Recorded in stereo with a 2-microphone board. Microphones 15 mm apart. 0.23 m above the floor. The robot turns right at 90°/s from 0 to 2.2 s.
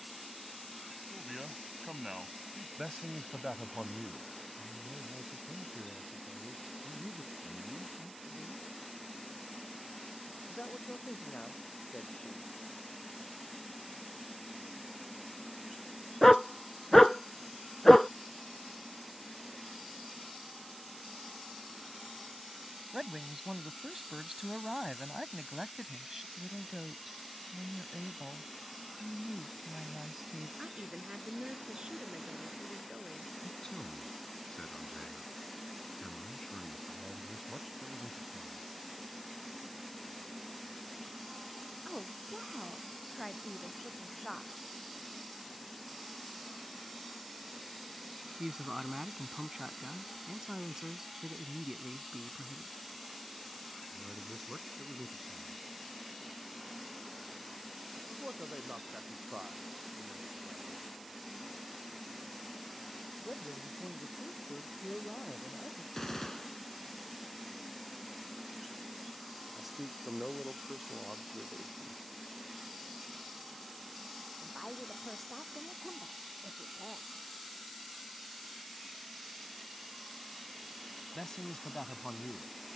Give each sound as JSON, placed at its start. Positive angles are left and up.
{"t": 1.1, "sound": "a man speaking", "azimuth_deg": 180}
{"t": 2.8, "sound": "a man speaking", "side_deg": -10}
{"t": 4.6, "sound": "a man speaking", "side_deg": 10}
{"t": 6.8, "sound": "a man speaking", "side_deg": 60}
{"t": 10.5, "sound": "a man speaking", "side_deg": 75}
{"t": 16.2, "sound": "a dog barking", "side_deg": 20}
{"t": 22.9, "sound": "a man speaking", "side_deg": -30}
{"t": 26.4, "sound": "a woman speaking", "side_deg": -25}
{"t": 30.6, "sound": "a woman speaking", "side_deg": -70}
{"t": 33.4, "sound": "a man speaking", "side_deg": 55}
{"t": 36.9, "sound": "a man speaking", "side_deg": -5}
{"t": 41.9, "sound": "a woman speaking", "side_deg": 10}
{"t": 48.4, "sound": "a man speaking", "side_deg": -35}
{"t": 53.9, "sound": "a man speaking", "side_deg": -15}
{"t": 58.1, "sound": "a man speaking", "side_deg": -75}
{"t": 63.2, "sound": "a man speaking", "side_deg": 55}
{"t": 65.9, "sound": "a gunshot", "side_deg": 30}
{"t": 69.5, "sound": "a man speaking", "side_deg": -15}
{"t": 74.4, "sound": "a woman speaking", "side_deg": 5}
{"t": 81.2, "sound": "a man speaking", "side_deg": 35}